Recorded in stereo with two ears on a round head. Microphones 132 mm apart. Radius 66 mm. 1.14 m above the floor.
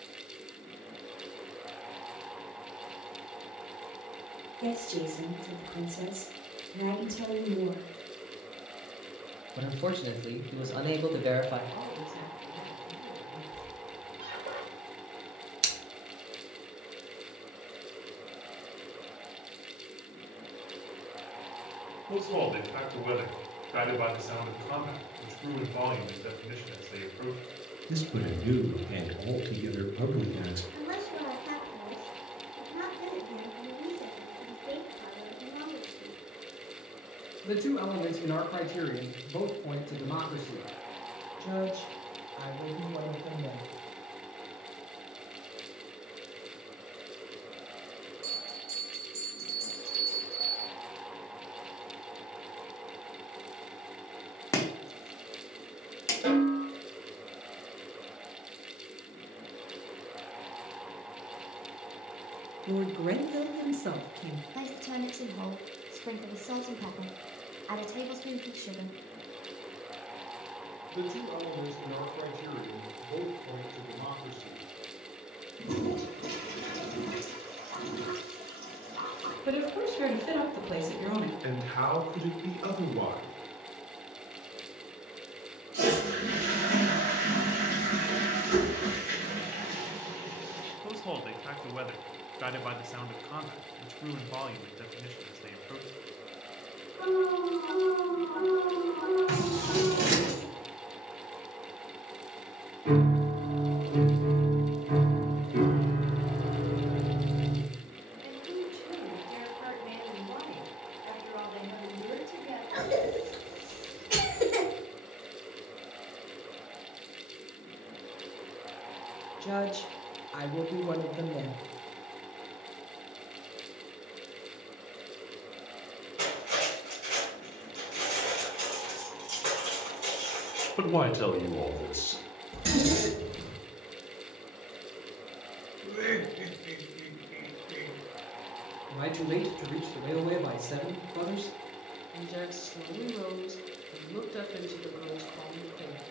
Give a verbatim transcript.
Yes, Jason, said the princess, and I can tell you more. But unfortunately, he was unable to verify how exactly he had created the myth. Before small, they packed the weather, guided by the sound of combat, which grew in volume and definition as they approached it. This put a new and altogether ugly aspect. Unless you are a capitalist, you cannot visit him in the recesses of his bake parlor in Lombard Street. The two elements in our criterion both point to democracy. Judge, I will be one of the many. Lord Grenville himself came. Place the turnips in whole, sprinkle with salt and pepper, add a tablespoonful of sugar. The two elements in our criterion both point to democracy. But of course you're to fit up the place at your own expense. And how could it be otherwise? Close hold, they tacked the weather, guided by the sound of combat, which grew in volume and definition as they approached it. And who, too, dare part man and wife after all they have endured together? Judge, I will be one of the men. But why tell you all this? Am I too late to reach the railway by seven, brothers? Ajax slowly rose and looked up into the girl's calm face.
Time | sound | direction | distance
4.6 | a woman speaking | 65° right (ahead or behind) | 2 m
9.6 | a man speaking | 35° right (ahead or behind) | 0.7 m
11.7 | a woman speaking | 75° right (ahead or behind) | 1.9 m
13.5 | a squeak | 75° right (ahead or behind) | 2 m
15.6 | scissors | 75° right (ahead or behind) | 0.8 m
22.1 | a man speaking | 75° right (ahead or behind) | 2.5 m
27.9 | a man speaking | 75° right (ahead or behind) | 0.9 m
30.7 | a woman speaking | 65° right (ahead or behind) | 2.5 m
37.4 | a man speaking | 25° left (ahead or behind) | 0.7 m
41.4 | a woman speaking | 25° right (ahead or behind) | 1.3 m
48.2 | a bell | 75° right (ahead or behind) | 1.4 m
54.5 | chopping | 20° left (ahead or behind) | 0.8 m
56.2 | a snare drum | 80° right | 2 m
62.7 | a woman speaking | 65° right (ahead or behind) | 0.6 m
64.5 | a woman speaking | 20° right (ahead or behind) | 0.7 m
70.9 | a man speaking | 50° right (ahead or behind) | 1.2 m
75.6 | a toilet flushing | 75° right (ahead or behind) | 1.9 m
79.4 | a woman speaking | 40° right (ahead or behind) | 1.9 m
81.4 | a man speaking | 75° right (ahead or behind) | 1.2 m
85.7 | a toilet flushing | 65° right (ahead or behind) | 2.5 m
90.8 | a man speaking | 5° right (ahead or behind) | 0.5 m
97.0 | an alarm | 45° right (ahead or behind) | 2 m
99.3 | scissors | 75° right (ahead or behind) | 2.5 m
102.8 | a piano | 60° right (ahead or behind) | 1.9 m
108.2 | a woman speaking | 45° right (ahead or behind) | 1.3 m
112.7 | a cough | 65° right (ahead or behind) | 2.5 m
119.4 | a woman speaking | 5° left (ahead or behind) | 0.7 m
126.2 | cutlery clinking | 45° right (ahead or behind) | 2.5 m
130.8 | a man speaking | 15° left (ahead or behind) | 0.6 m
132.5 | a zipper | 40° right (ahead or behind) | 0.8 m
135.8 | laughter | 60° right (ahead or behind) | 1.0 m
138.9 | a man speaking | 35° right (ahead or behind) | 1.5 m
142.1 | a woman speaking | 5° left (ahead or behind) | 1.0 m